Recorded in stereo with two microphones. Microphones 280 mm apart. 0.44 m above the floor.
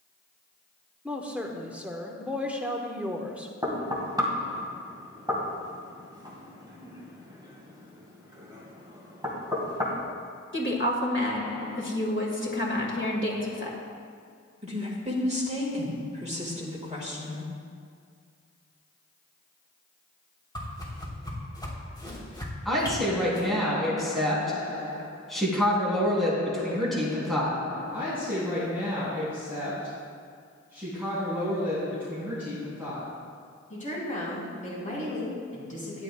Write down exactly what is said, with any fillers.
Most certainly, sir. The boy shall be yours. You'd be awful mad if you was to come out here and dance with us. Would you have been mistaken? Persisted the questioner. I'd say right now, except... She caught her lower lip between her teeth and thought. I'd say right now, except... She caught her lower lip between her teeth and thought. He turned around, made a mighty loop, and disappeared.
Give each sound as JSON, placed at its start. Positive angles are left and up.
{"t": 1.1, "sound": "a woman speaking", "side_deg": -5, "distance_m": 1.0}
{"t": 3.6, "sound": "knocking", "side_deg": -15, "distance_m": 2.0}
{"t": 10.5, "sound": "a woman speaking", "side_deg": 40, "distance_m": 2.0}
{"t": 14.6, "sound": "a woman speaking", "side_deg": -25, "distance_m": 2.0}
{"t": 20.6, "sound": "a whoosh", "side_deg": 15, "distance_m": 2.5}
{"t": 22.6, "sound": "a woman speaking", "side_deg": 0, "distance_m": 3.5}
{"t": 27.9, "sound": "a woman speaking", "side_deg": -5, "distance_m": 3.5}
{"t": 33.7, "sound": "a woman speaking", "side_deg": 25, "distance_m": 3.5}